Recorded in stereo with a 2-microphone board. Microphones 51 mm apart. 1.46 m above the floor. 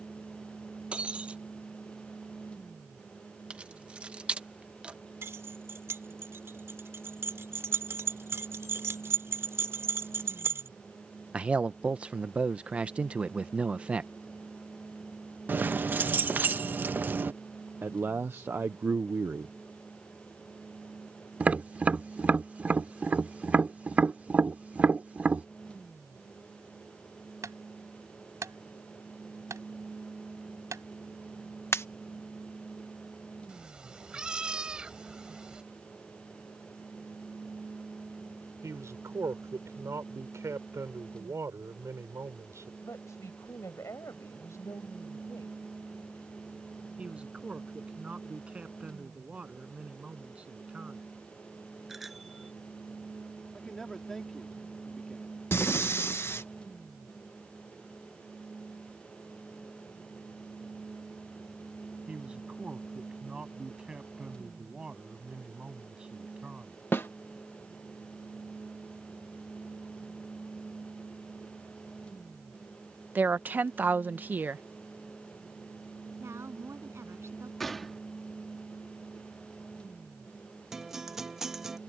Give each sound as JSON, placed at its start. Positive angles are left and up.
{"t": 0.9, "sound": "breaking glass", "side_deg": -20}
{"t": 3.5, "sound": "keys jangling", "side_deg": -25}
{"t": 5.2, "sound": "keys jangling", "side_deg": -55}
{"t": 11.3, "sound": "a man speaking", "side_deg": -25}
{"t": 15.5, "sound": "keys jangling", "side_deg": -40}
{"t": 17.8, "sound": "a man speaking", "side_deg": -50}
{"t": 21.4, "sound": "tapping", "side_deg": -30}
{"t": 27.4, "sound": "a clunk", "side_deg": -85}
{"t": 31.7, "sound": "a pop", "side_deg": 55}
{"t": 33.5, "sound": "a cat meowing", "side_deg": -15}
{"t": 38.6, "sound": "a man speaking", "side_deg": -70}
{"t": 42.8, "sound": "a woman speaking", "side_deg": 75}
{"t": 47.0, "sound": "a man speaking", "side_deg": -25}
{"t": 51.9, "sound": "a bicycle bell", "side_deg": -5}
{"t": 53.5, "sound": "a man speaking", "side_deg": 5}
{"t": 55.5, "sound": "breathing", "side_deg": 50}
{"t": 62.1, "sound": "a man speaking", "side_deg": -20}
{"t": 66.9, "sound": "a snare drum", "side_deg": 45}
{"t": 73.2, "sound": "a woman speaking", "side_deg": -35}
{"t": 76.2, "sound": "a woman speaking", "side_deg": -60}
{"t": 77.6, "sound": "a gunshot", "side_deg": 5}
{"t": 80.7, "sound": "a guitar", "side_deg": -10}